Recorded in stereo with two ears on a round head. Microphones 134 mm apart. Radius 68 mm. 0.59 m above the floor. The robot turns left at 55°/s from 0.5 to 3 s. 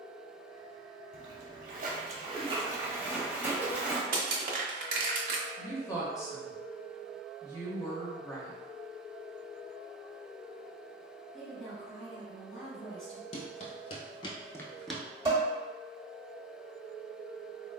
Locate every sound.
1.1 s a splash: 65° right, 0.9 m; by 4.0 s 165° right, 0.9 m
4.1 s crushing: 65° right (ahead or behind), 0.7 m
5.6 s a woman speaking: 20° left (ahead or behind), 1.0 m
11.3 s a woman speaking: 5° left (ahead or behind), 1.5 m
13.3 s running footsteps: 45° left (ahead or behind), 1.0 m; by 15.0 s 5° right (ahead or behind), 0.6 m
15.2 s dishes clattering: 20° right (ahead or behind), 1.2 m